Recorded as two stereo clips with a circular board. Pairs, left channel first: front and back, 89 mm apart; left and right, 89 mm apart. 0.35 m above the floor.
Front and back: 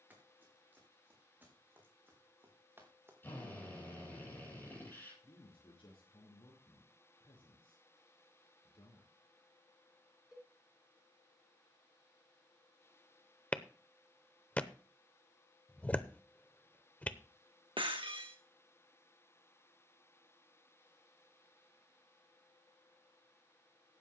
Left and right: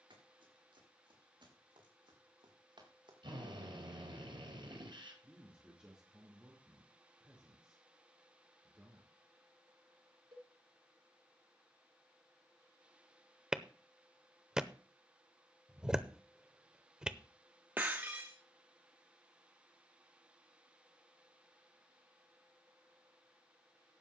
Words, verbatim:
These were just common workmen, peasants. Gone.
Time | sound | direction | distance
0.1 | running footsteps | 110° right | 8 m
3.2 | a drill | 65° right | 9 m
5.2 | a man speaking | 10° right | 4.5 m
10.3 | a cowbell | 100° right | 3 m
13.5 | a clap | 30° right | 0.7 m
17.8 | breaking glass | 160° right | 1.8 m